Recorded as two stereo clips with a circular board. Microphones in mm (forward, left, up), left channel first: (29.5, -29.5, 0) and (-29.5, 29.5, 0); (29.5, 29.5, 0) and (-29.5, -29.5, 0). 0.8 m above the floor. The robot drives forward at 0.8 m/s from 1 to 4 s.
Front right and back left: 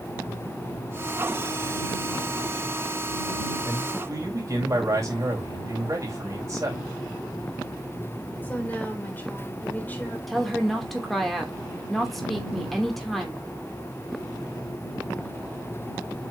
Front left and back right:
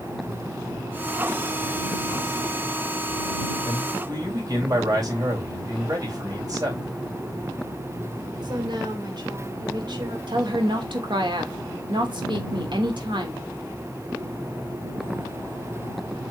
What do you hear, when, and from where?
3.6 s a man speaking: 175° right, 3.5 m
8.4 s a woman speaking: 115° right, 3 m
10.3 s a woman speaking: 135° right, 2.5 m